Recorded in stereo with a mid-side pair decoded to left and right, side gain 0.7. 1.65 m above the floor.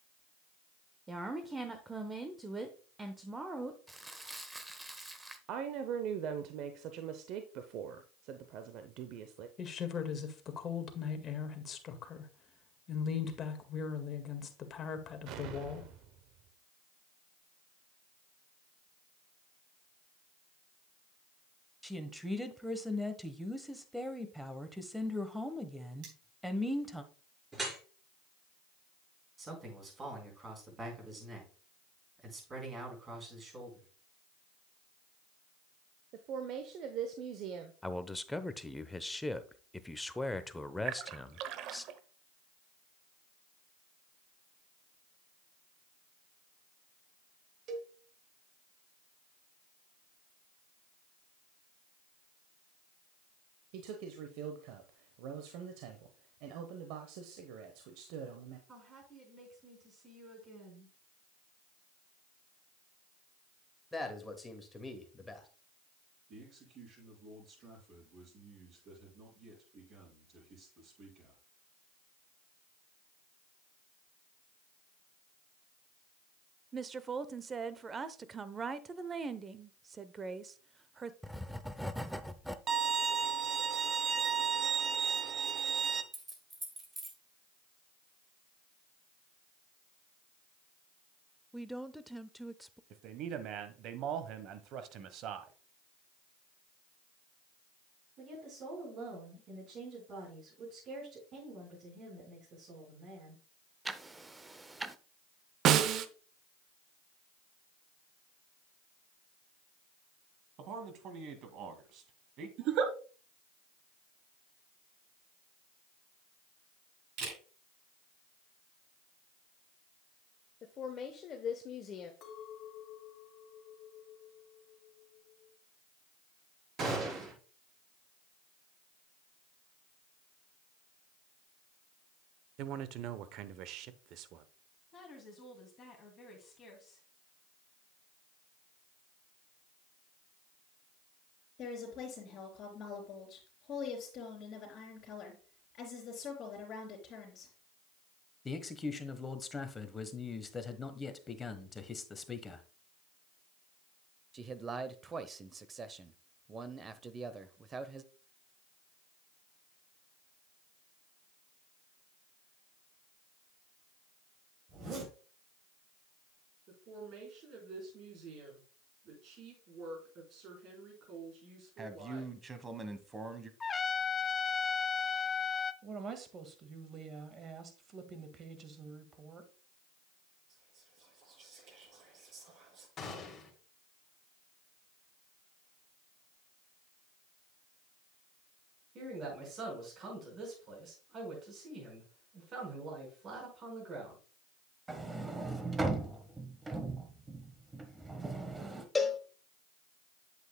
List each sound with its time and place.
1.1 s a woman speaking: 15° right, 1.0 m
3.9 s crumpling: 10° right, 1.1 m
5.5 s a woman speaking: 60° right, 0.7 m
9.6 s a woman speaking: 40° left, 1.7 m
15.3 s an explosion: 60° right, 0.8 m
21.8 s a woman speaking: straight ahead, 1.2 m
26.0 s cutlery clinking: 60° right, 4 m
27.5 s dripping: 20° right, 4 m
29.4 s a man speaking: 25° right, 4 m
36.1 s a woman speaking: 55° right, 0.9 m
37.8 s a man speaking: 10° left, 0.8 m
40.9 s a splash: 60° right, 0.6 m
47.7 s a cowbell: 50° right, 1.3 m
53.7 s a man speaking: 70° right, 1.0 m
58.7 s a woman speaking: 25° right, 5 m
63.9 s a man speaking: 10° left, 1.9 m
66.3 s a man speaking: 45° right, 6 m
76.7 s a woman speaking: 25° right, 0.8 m
81.2 s writing: straight ahead, 0.6 m
82.7 s a violin: 35° right, 1.0 m
86.1 s keys jangling: 20° right, 2 m
91.5 s a woman speaking: straight ahead, 0.6 m
92.9 s a man speaking: 55° right, 1.3 m
98.2 s a woman speaking: 50° right, 4.5 m
103.8 s ticking: 10° right, 0.6 m
105.7 s a snare drum: 50° right, 0.7 m
110.6 s a man speaking: 55° right, 2 m
112.6 s a giggle: 60° right, 1.3 m
117.2 s a camera shutter: 60° right, 6 m
120.6 s a woman speaking: 40° left, 1.0 m
122.2 s a clink: 40° left, 2.5 m
126.8 s a gunshot: 45° right, 4.5 m
132.6 s a man speaking: 60° right, 0.8 m
134.9 s a woman speaking: 30° left, 2.5 m
141.6 s a woman speaking: 50° left, 3 m
148.4 s a man speaking: 20° left, 1.2 m
154.3 s a man speaking: 25° right, 0.8 m
164.7 s a zipper: 45° right, 3.5 m
166.7 s a woman speaking: 50° right, 4 m
171.8 s a man speaking: 20° right, 1.2 m
173.6 s a trumpet: 25° left, 0.5 m
175.8 s a woman speaking: 35° right, 1.8 m
180.5 s whispering: 50° right, 5.5 m
183.0 s a gunshot: 35° left, 2.5 m
188.9 s a man speaking: 40° right, 4.5 m
194.9 s a sliding door: 15° right, 1.3 m
198.9 s a cowbell: 15° left, 1.3 m